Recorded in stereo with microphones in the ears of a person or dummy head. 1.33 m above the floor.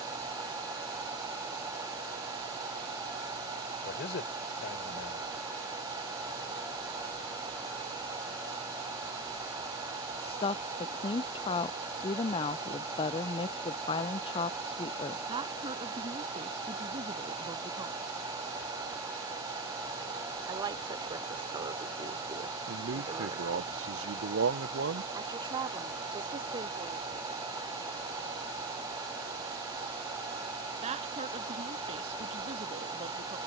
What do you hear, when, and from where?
3.8 s a man speaking: 65° left (ahead or behind)
10.2 s a woman speaking: 30° left (ahead or behind)
15.3 s a woman speaking: 30° right (ahead or behind)
20.5 s a woman speaking: 25° right (ahead or behind)
22.7 s a man speaking: 65° right (ahead or behind)
25.1 s a woman speaking: 20° right (ahead or behind)
30.8 s a woman speaking: 40° right (ahead or behind)